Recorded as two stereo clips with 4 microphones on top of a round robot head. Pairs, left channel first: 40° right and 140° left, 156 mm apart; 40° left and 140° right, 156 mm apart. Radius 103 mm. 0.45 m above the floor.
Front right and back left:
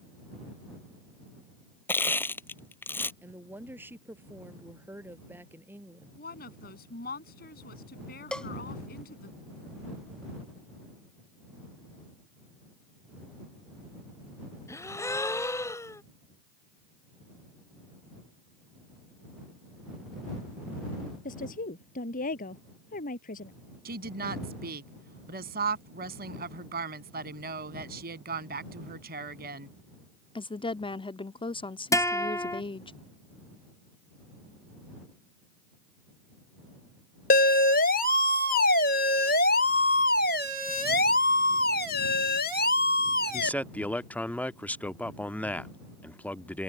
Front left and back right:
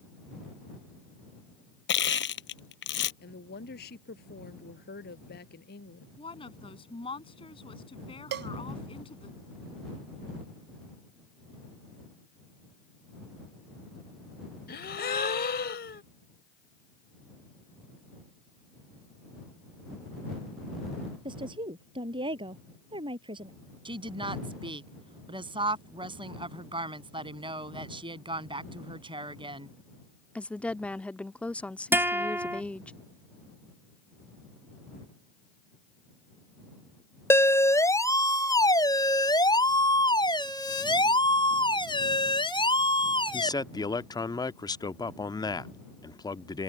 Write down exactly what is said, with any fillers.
And the wonders she performed were heard of back in England. One of those monsters was to bear her off into the... Just as you, Don Diego, are my prisoner. She did not speak, but a soft rustling of her garments let him know that she had gone back to her chair again. As the dead man had been close on sixty years of age. He set the electron microscope up on that and plugged it in.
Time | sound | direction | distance
1.9 | crushing | 35° left | ?
3.2 | a woman speaking | 60° left | ?
6.2 | a woman speaking | 15° right | ?
8.3 | a cowbell | 125° right | ?
14.7 | a gasp | 30° left | ?
21.2 | a woman speaking | 75° right | ?
23.9 | a woman speaking | 165° left | ?
30.4 | a woman speaking | 35° right | ?
31.9 | a guitar | 80° right | ?
37.3 | a siren | 30° right | ?
43.3 | a man speaking | 25° left | ?